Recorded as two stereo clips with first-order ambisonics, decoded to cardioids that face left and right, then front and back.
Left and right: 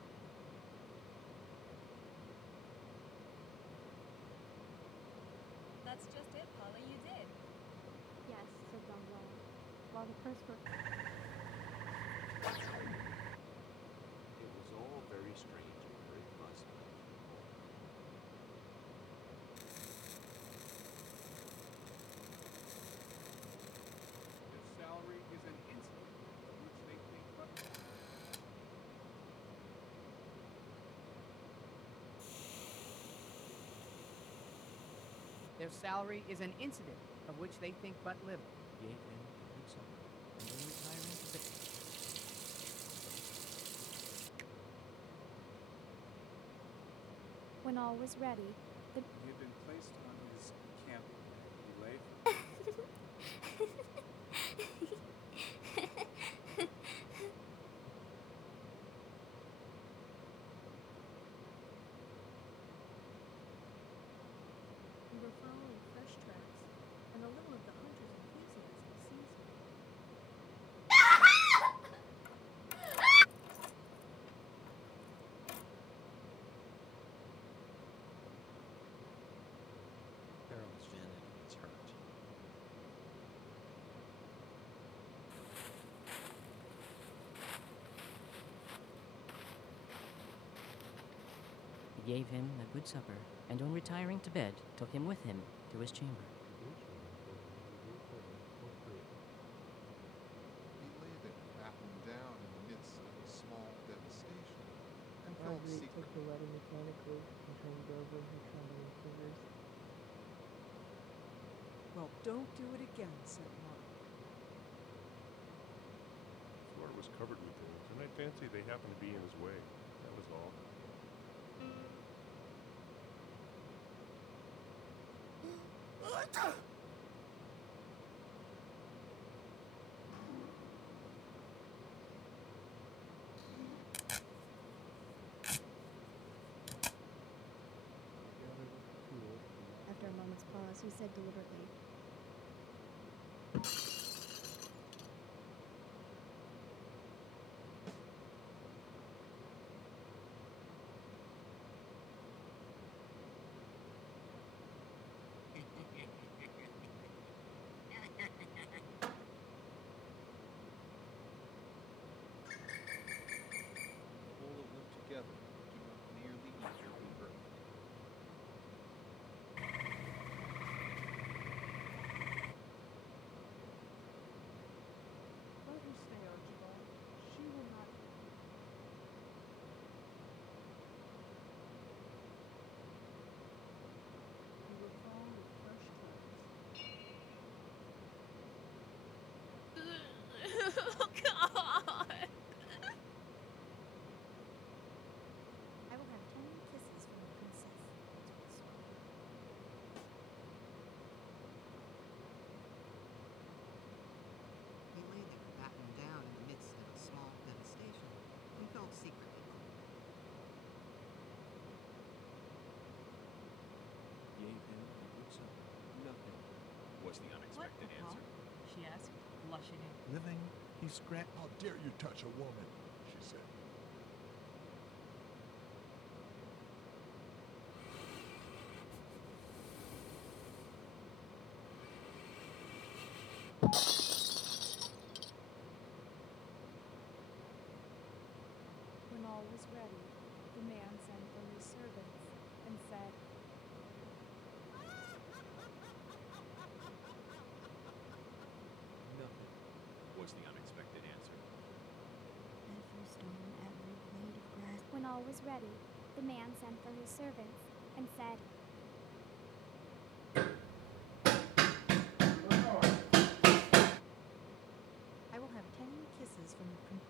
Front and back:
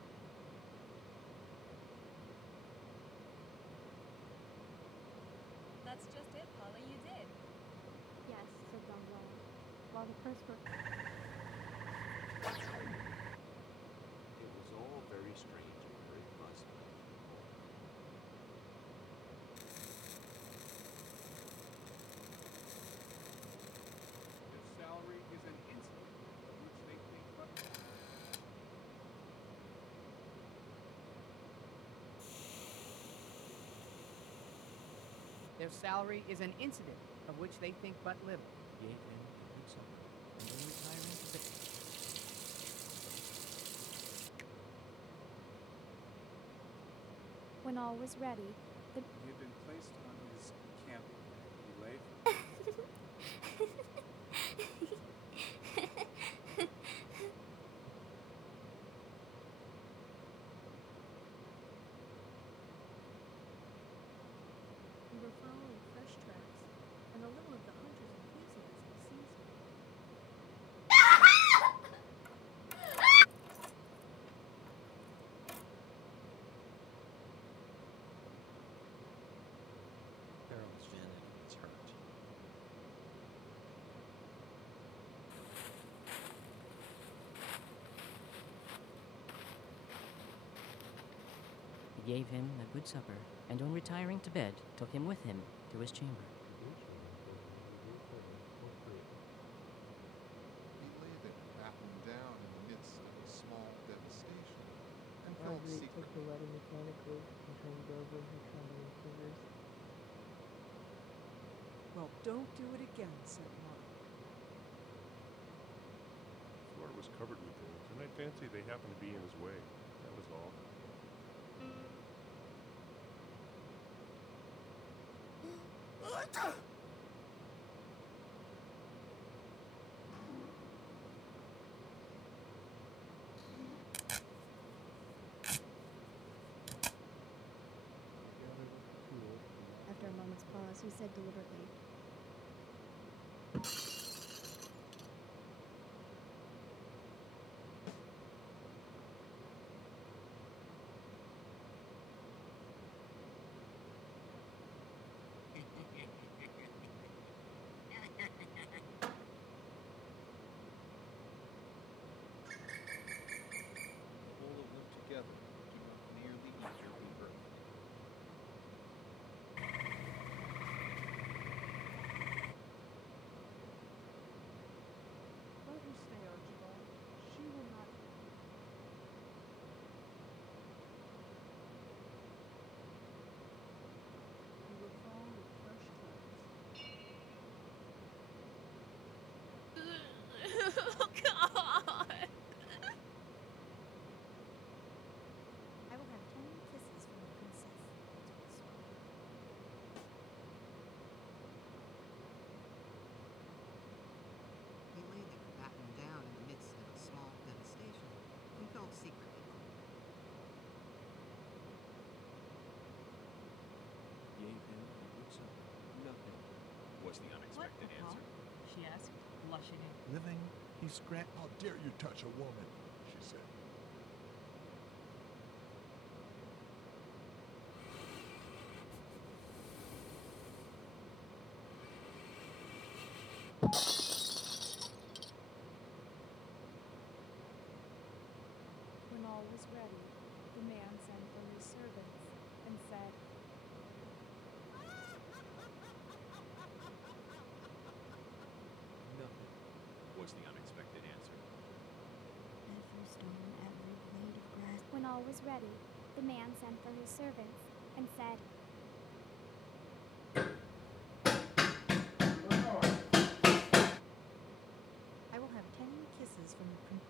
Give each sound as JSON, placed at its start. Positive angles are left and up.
{"t": 5.8, "sound": "a woman speaking", "azimuth_deg": 90}
{"t": 8.3, "sound": "a woman speaking", "azimuth_deg": -145}
{"t": 10.7, "sound": "a bird", "azimuth_deg": -120}
{"t": 12.4, "sound": "a whoosh", "azimuth_deg": 80}
{"t": 14.4, "sound": "a man speaking", "azimuth_deg": 45}
{"t": 19.6, "sound": "frying", "azimuth_deg": 40}
{"t": 24.5, "sound": "a man speaking", "azimuth_deg": 45}
{"t": 27.6, "sound": "a camera shutter", "azimuth_deg": 5}
{"t": 32.2, "sound": "frying", "azimuth_deg": 55}
{"t": 35.6, "sound": "a man speaking", "azimuth_deg": -175}
{"t": 38.7, "sound": "a man speaking", "azimuth_deg": 170}
{"t": 40.4, "sound": "a running tap", "azimuth_deg": -140}
{"t": 44.4, "sound": "a finger snap", "azimuth_deg": -100}
{"t": 47.6, "sound": "a woman speaking", "azimuth_deg": -100}
{"t": 49.1, "sound": "a man speaking", "azimuth_deg": 90}
{"t": 52.3, "sound": "a giggle", "azimuth_deg": 145}
{"t": 65.1, "sound": "a woman speaking", "azimuth_deg": 120}
{"t": 70.9, "sound": "a scream", "azimuth_deg": 15}
{"t": 72.2, "sound": "keys jangling", "azimuth_deg": 90}
{"t": 80.5, "sound": "a man speaking", "azimuth_deg": 160}
{"t": 85.3, "sound": "footsteps", "azimuth_deg": 25}
{"t": 92.0, "sound": "a man speaking", "azimuth_deg": 40}
{"t": 96.4, "sound": "a man speaking", "azimuth_deg": 5}
{"t": 100.8, "sound": "a man speaking", "azimuth_deg": 175}
{"t": 105.4, "sound": "a woman speaking", "azimuth_deg": -60}
{"t": 111.9, "sound": "a woman speaking", "azimuth_deg": 140}
{"t": 116.6, "sound": "a man speaking", "azimuth_deg": 100}
{"t": 121.6, "sound": "a piano", "azimuth_deg": 85}
{"t": 125.4, "sound": "a sneeze", "azimuth_deg": -75}
{"t": 130.0, "sound": "dripping", "azimuth_deg": 70}
{"t": 133.9, "sound": "tearing paper", "azimuth_deg": 150}
{"t": 138.2, "sound": "a man speaking", "azimuth_deg": -155}
{"t": 139.9, "sound": "a woman speaking", "azimuth_deg": -120}
{"t": 143.5, "sound": "breaking glass", "azimuth_deg": 95}
{"t": 147.9, "sound": "a snare drum", "azimuth_deg": -15}
{"t": 155.5, "sound": "laughter", "azimuth_deg": 40}
{"t": 159.0, "sound": "a door slam", "azimuth_deg": -140}
{"t": 162.4, "sound": "a bird", "azimuth_deg": 115}
{"t": 164.2, "sound": "a man speaking", "azimuth_deg": -5}
{"t": 166.6, "sound": "a whoosh", "azimuth_deg": 90}
{"t": 169.6, "sound": "a bird", "azimuth_deg": 40}
{"t": 175.7, "sound": "a woman speaking", "azimuth_deg": 110}
{"t": 184.7, "sound": "a woman speaking", "azimuth_deg": 95}
{"t": 186.7, "sound": "a bell", "azimuth_deg": 95}
{"t": 189.8, "sound": "crying", "azimuth_deg": 145}
{"t": 195.9, "sound": "a woman speaking", "azimuth_deg": -70}
{"t": 200.0, "sound": "a snare drum", "azimuth_deg": 45}
{"t": 204.9, "sound": "a man speaking", "azimuth_deg": 75}
{"t": 214.3, "sound": "a man speaking", "azimuth_deg": 55}
{"t": 215.9, "sound": "a man speaking", "azimuth_deg": 40}
{"t": 217.6, "sound": "a woman speaking", "azimuth_deg": 5}
{"t": 220.1, "sound": "a man speaking", "azimuth_deg": 135}
{"t": 221.4, "sound": "a man speaking", "azimuth_deg": -140}
{"t": 227.6, "sound": "breathing", "azimuth_deg": 50}
{"t": 233.6, "sound": "breaking glass", "azimuth_deg": 80}
{"t": 239.1, "sound": "a woman speaking", "azimuth_deg": 25}
{"t": 244.7, "sound": "laughter", "azimuth_deg": 55}
{"t": 249.1, "sound": "a man speaking", "azimuth_deg": -125}
{"t": 252.7, "sound": "a woman speaking", "azimuth_deg": 0}
{"t": 254.9, "sound": "a woman speaking", "azimuth_deg": -165}
{"t": 260.4, "sound": "hammering", "azimuth_deg": -75}
{"t": 265.3, "sound": "a woman speaking", "azimuth_deg": 175}